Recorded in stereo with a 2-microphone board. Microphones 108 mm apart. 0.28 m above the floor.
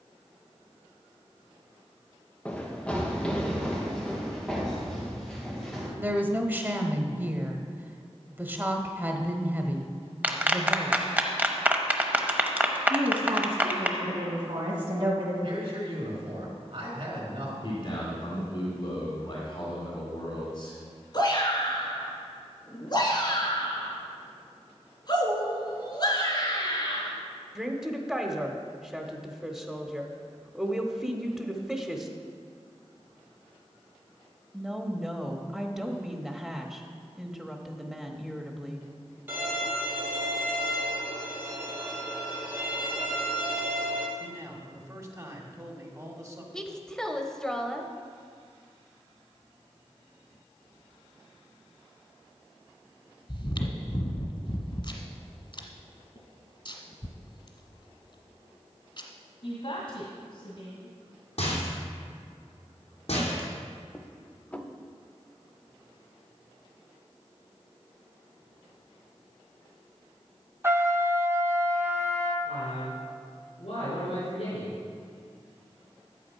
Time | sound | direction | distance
2.5 | running footsteps | 10° left (ahead or behind) | 1.9 m
6.0 | a woman speaking | 20° right (ahead or behind) | 1.1 m
10.2 | a clap | 15° right (ahead or behind) | 0.9 m
12.9 | a woman speaking | 45° right (ahead or behind) | 2.0 m
15.4 | a man speaking | 55° right (ahead or behind) | 3.5 m
17.6 | a man speaking | 55° left (ahead or behind) | 1.9 m
21.1 | a shout | 40° left (ahead or behind) | 3 m
27.6 | a woman speaking | 5° right (ahead or behind) | 0.9 m
34.5 | a woman speaking | 5° right (ahead or behind) | 1.1 m
39.3 | a violin | 20° right (ahead or behind) | 3 m
44.2 | a man speaking | 30° right (ahead or behind) | 1.6 m
46.5 | a woman speaking | 5° left (ahead or behind) | 0.9 m
53.3 | chewing | 50° left (ahead or behind) | 1.4 m
59.4 | a woman speaking | 55° left (ahead or behind) | 1.7 m
61.4 | a rattle | 70° left (ahead or behind) | 2.5 m
63.9 | dishes clattering | 15° left (ahead or behind) | 0.7 m
70.6 | a trumpet | 20° right (ahead or behind) | 1.4 m
72.4 | a man speaking | 65° left (ahead or behind) | 4.5 m